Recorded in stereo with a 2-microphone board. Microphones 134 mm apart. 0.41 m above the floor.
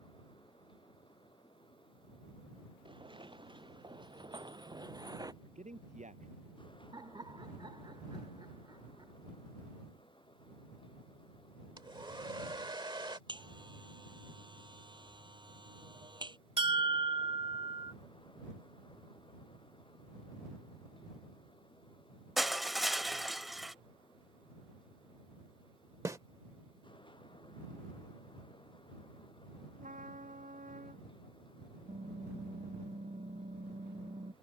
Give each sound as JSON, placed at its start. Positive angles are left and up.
{"t": 2.9, "sound": "footsteps", "side_deg": -40}
{"t": 5.4, "sound": "a man speaking", "side_deg": -70}
{"t": 6.9, "sound": "laughter", "side_deg": -35}
{"t": 11.8, "sound": "a hair dryer", "side_deg": -35}
{"t": 13.3, "sound": "a buzzer", "side_deg": -35}
{"t": 16.6, "sound": "a bell", "side_deg": -45}
{"t": 22.4, "sound": "crushing", "side_deg": 0}
{"t": 26.1, "sound": "a snare drum", "side_deg": -25}
{"t": 29.8, "sound": "a trumpet", "side_deg": -90}
{"t": 31.9, "sound": "typing on a keyboard", "side_deg": -60}